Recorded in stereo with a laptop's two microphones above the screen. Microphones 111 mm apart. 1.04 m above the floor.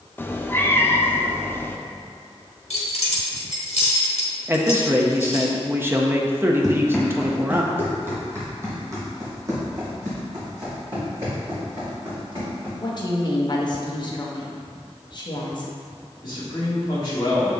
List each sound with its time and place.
0.2 s a cat meowing: 20° left (ahead or behind), 0.6 m
2.7 s keys jangling: 80° left, 1.1 m
4.5 s a man speaking: 20° right (ahead or behind), 0.6 m
6.6 s running footsteps: 5° left (ahead or behind), 1.1 m; by 12.7 s 40° right (ahead or behind), 4.5 m
12.8 s a woman speaking: 40° left (ahead or behind), 1.0 m
16.2 s a man speaking: 40° left (ahead or behind), 1.9 m